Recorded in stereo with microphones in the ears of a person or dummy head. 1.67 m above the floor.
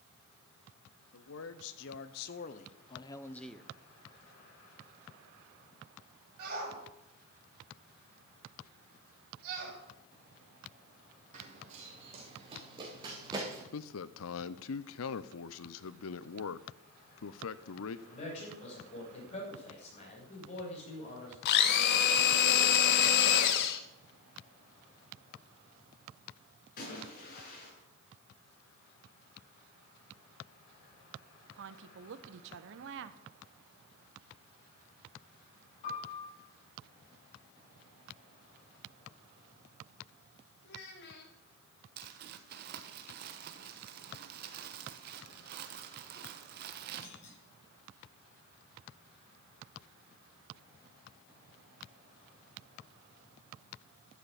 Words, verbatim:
The words jarred sorely on Helen's ear. Since that time, two counterforces have been at work to affect the rate. The merchant was a portly, purple-faced man who bore his due honors. Pond people looked at each other and laughed.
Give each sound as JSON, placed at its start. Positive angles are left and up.
{"t": 1.1, "sound": "a man speaking", "side_deg": 85, "distance_m": 1.5}
{"t": 6.4, "sound": "a shout", "side_deg": -50, "distance_m": 6.0}
{"t": 11.3, "sound": "running footsteps", "side_deg": -35, "distance_m": 4.0}
{"t": 13.7, "sound": "a man speaking", "side_deg": 80, "distance_m": 0.7}
{"t": 18.1, "sound": "a man speaking", "side_deg": 40, "distance_m": 6.5}
{"t": 21.4, "sound": "a blender", "side_deg": 60, "distance_m": 1.2}
{"t": 26.8, "sound": "a splash", "side_deg": 55, "distance_m": 6.0}
{"t": 31.6, "sound": "a woman speaking", "side_deg": -65, "distance_m": 1.0}
{"t": 35.8, "sound": "a piano", "side_deg": 40, "distance_m": 9.0}
{"t": 40.6, "sound": "a child speaking", "side_deg": 60, "distance_m": 3.0}
{"t": 42.0, "sound": "crumpling", "side_deg": -50, "distance_m": 1.2}
{"t": 47.0, "sound": "a clunk", "side_deg": 45, "distance_m": 7.5}